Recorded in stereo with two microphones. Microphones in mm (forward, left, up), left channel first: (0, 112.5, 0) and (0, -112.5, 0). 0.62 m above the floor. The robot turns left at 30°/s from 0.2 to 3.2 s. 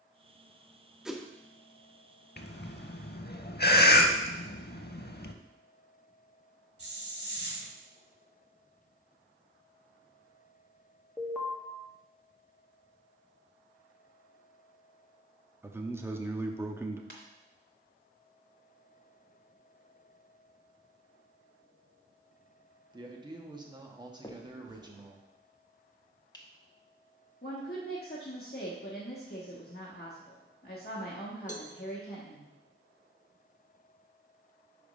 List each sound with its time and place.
1.1 s a whoosh: 5° right (ahead or behind), 0.7 m; by 1.3 s centre (ahead or behind), 0.7 m
2.4 s breathing: 50° left (ahead or behind), 0.6 m; by 5.3 s 45° left (ahead or behind), 0.6 m
6.8 s a hiss: 75° right (ahead or behind), 1.7 m
11.2 s an alarm: centre (ahead or behind), 1.1 m
15.6 s a man speaking: 10° right (ahead or behind), 0.6 m
17.1 s a ringtone: 60° right (ahead or behind), 1.3 m
22.9 s a man speaking: 20° right (ahead or behind), 0.9 m
24.2 s a finger snap: 15° left (ahead or behind), 0.9 m
27.4 s a woman speaking: 45° left (ahead or behind), 1.2 m
31.5 s a cowbell: 35° left (ahead or behind), 0.8 m